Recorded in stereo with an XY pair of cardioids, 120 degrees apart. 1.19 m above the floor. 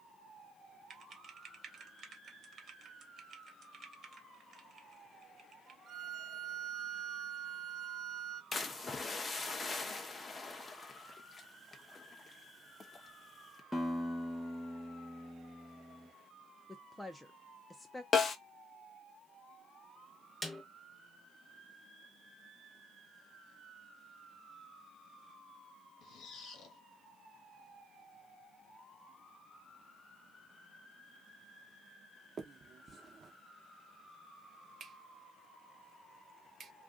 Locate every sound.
0.9 s typing on a keyboard: 40° right, 1.2 m
5.9 s a violin: 45° right, 1.0 m
8.5 s a splash: 25° left, 0.7 m
13.7 s a guitar: 5° left, 1.1 m
16.7 s a woman speaking: 10° left, 0.5 m
18.1 s a snare drum: 40° left, 0.6 m
20.4 s a snare drum: 15° left, 0.9 m
26.0 s a squeak: 60° left, 1.3 m
32.4 s a finger snap: 30° right, 1.0 m